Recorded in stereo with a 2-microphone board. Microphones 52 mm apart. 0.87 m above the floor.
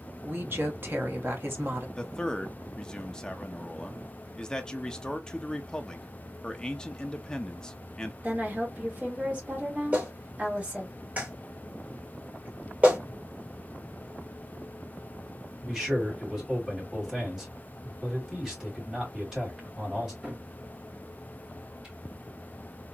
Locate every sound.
0.2 s a woman speaking: 40° right (ahead or behind), 1.1 m
2.0 s a man speaking: 15° left (ahead or behind), 0.7 m
8.2 s a woman speaking: 25° right (ahead or behind), 2.5 m
9.9 s a clap: 25° right (ahead or behind), 2.5 m
15.6 s a man speaking: 10° right (ahead or behind), 2.5 m
20.2 s a cupboard door: 20° right (ahead or behind), 2 m